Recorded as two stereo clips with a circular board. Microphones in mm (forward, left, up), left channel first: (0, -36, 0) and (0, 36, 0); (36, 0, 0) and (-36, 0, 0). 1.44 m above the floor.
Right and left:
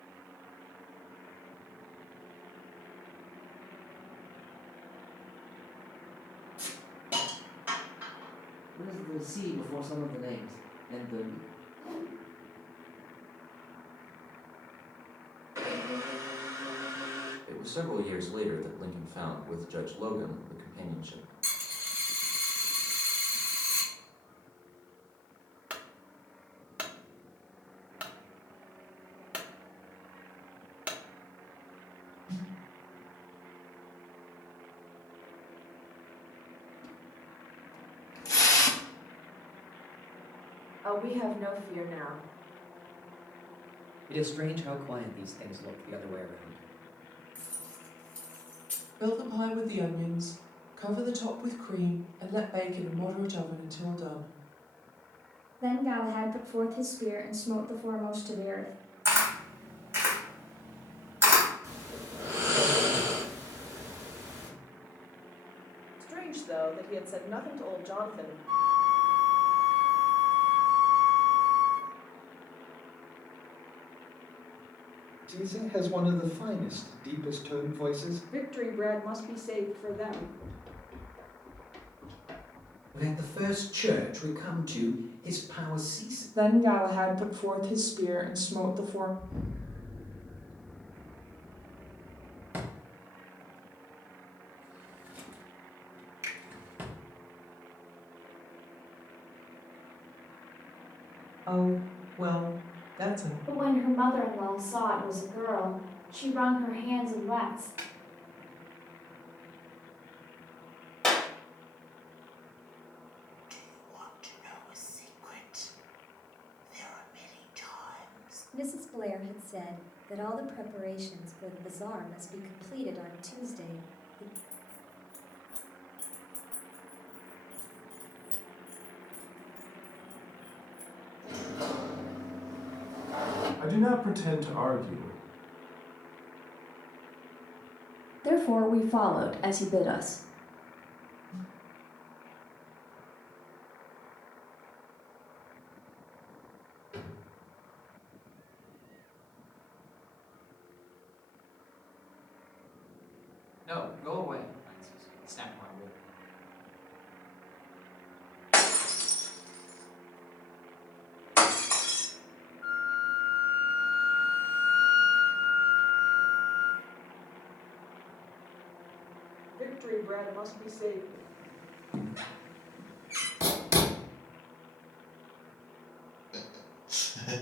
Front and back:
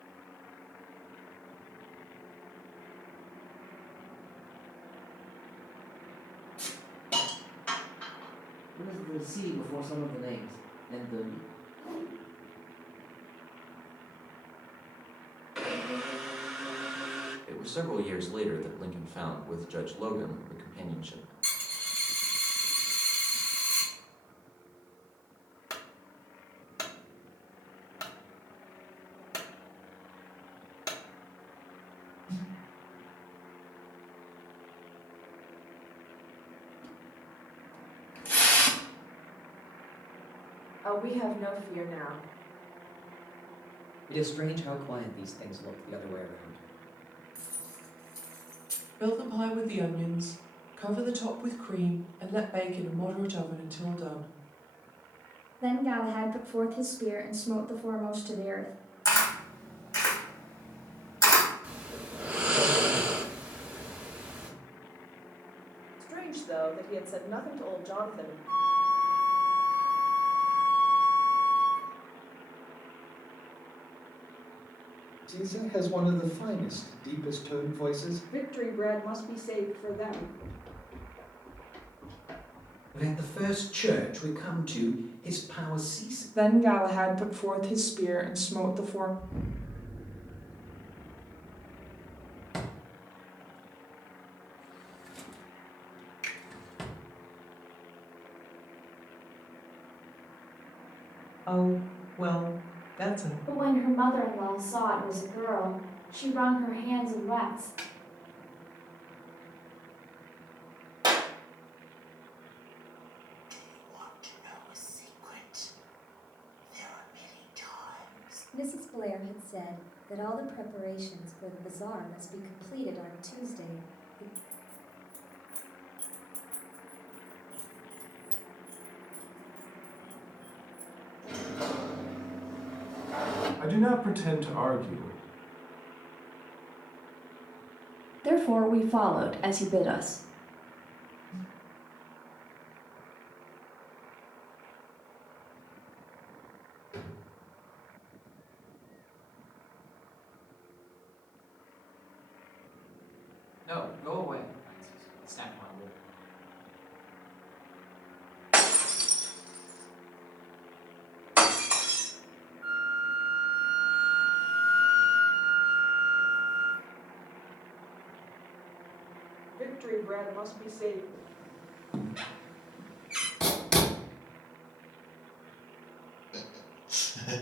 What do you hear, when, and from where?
6.6 s a hiss: 50° left, 1.1 m
8.8 s a man speaking: 20° right, 1.5 m
11.8 s a whoosh: 25° right, 1.9 m
15.6 s a blender: 90° left, 1.0 m
17.5 s a man speaking: 100° left, 1.0 m
21.4 s a dropped coin: 50° left, 1.8 m
25.7 s a clunk: 25° left, 0.6 m
32.3 s a snare drum: 20° left, 1.4 m
36.8 s a splash: 55° right, 0.7 m
40.8 s a woman speaking: 25° left, 1.6 m
44.1 s a man speaking: 25° left, 0.8 m
47.4 s keys jangling: 20° right, 1.9 m
49.0 s a woman speaking: 120° left, 1.1 m
55.6 s a woman speaking: 130° left, 0.7 m
59.0 s a camera shutter: 35° left, 1.5 m
61.6 s snoring: 120° left, 1.2 m
66.0 s a woman speaking: 20° left, 1.4 m
68.5 s a flute: 20° right, 1.3 m
75.3 s a man speaking: 20° left, 1.1 m
78.3 s a woman speaking: straight ahead, 0.6 m
79.9 s running footsteps: 170° left, 1.5 m; by 83.6 s 5° right, 3 m
82.9 s a man speaking: 65° left, 1.1 m
86.3 s a woman speaking: 95° left, 0.9 m
89.2 s an explosion: 135° left, 1.3 m
92.5 s a drawer: 85° left, 0.6 m
96.2 s a finger snap: 40° left, 1.0 m
101.5 s a woman speaking: 65° left, 1.1 m
103.5 s a woman speaking: 5° left, 1.7 m
107.8 s a snare drum: 140° left, 1.0 m
111.0 s a clap: 170° right, 0.6 m
113.5 s whispering: 165° left, 0.7 m
118.5 s a woman speaking: straight ahead, 0.9 m
124.3 s keys jangling: 10° left, 1.5 m
131.2 s a sliding door: 75° left, 1.0 m
133.6 s a man speaking: 115° left, 1.2 m
138.2 s a woman speaking: 115° right, 0.6 m
141.3 s a snare drum: 40° left, 1.6 m
146.9 s a drawer: 15° left, 2.0 m
153.7 s a man speaking: 10° right, 1.8 m
158.5 s breaking glass: 135° right, 0.8 m
162.6 s a flute: 135° right, 0.8 m
169.6 s a woman speaking: 115° left, 1.1 m
171.1 s a squeak: 110° left, 0.6 m
173.4 s writing: 75° left, 1.6 m
176.3 s laughter: 30° right, 1.0 m